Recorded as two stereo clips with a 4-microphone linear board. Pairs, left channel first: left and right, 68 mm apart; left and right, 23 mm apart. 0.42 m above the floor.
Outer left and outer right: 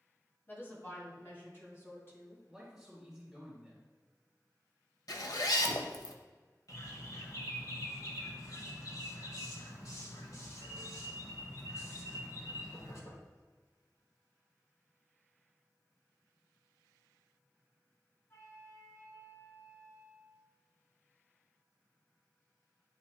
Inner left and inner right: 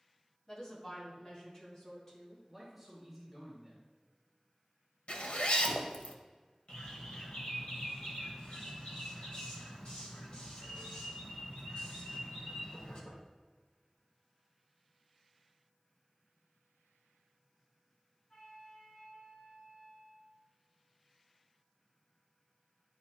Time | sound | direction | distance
0.5 | a woman speaking | 35° left (ahead or behind) | 1.8 m
2.5 | a man speaking | centre (ahead or behind) | 2 m
5.1 | a zipper | 70° left (ahead or behind) | 0.7 m
6.7 | a bird | 55° left (ahead or behind) | 1.3 m
12.7 | knocking | 70° left (ahead or behind) | 1.8 m
18.3 | a flute | 45° left (ahead or behind) | 1.3 m